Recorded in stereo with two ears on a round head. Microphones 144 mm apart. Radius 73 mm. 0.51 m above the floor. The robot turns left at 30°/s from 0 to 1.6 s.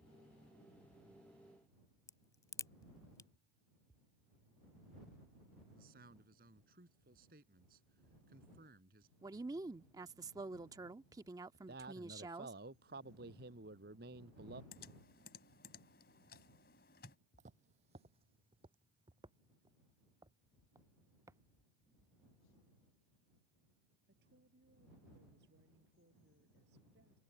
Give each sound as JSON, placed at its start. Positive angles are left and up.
{"t": 2.1, "sound": "a crack", "side_deg": 25}
{"t": 5.7, "sound": "a man speaking", "side_deg": -60}
{"t": 9.2, "sound": "a woman speaking", "side_deg": -20}
{"t": 11.5, "sound": "a man speaking", "side_deg": -70}
{"t": 14.7, "sound": "typing on a keyboard", "side_deg": 70}
{"t": 17.4, "sound": "footsteps", "side_deg": -50}
{"t": 24.1, "sound": "a woman speaking", "side_deg": -70}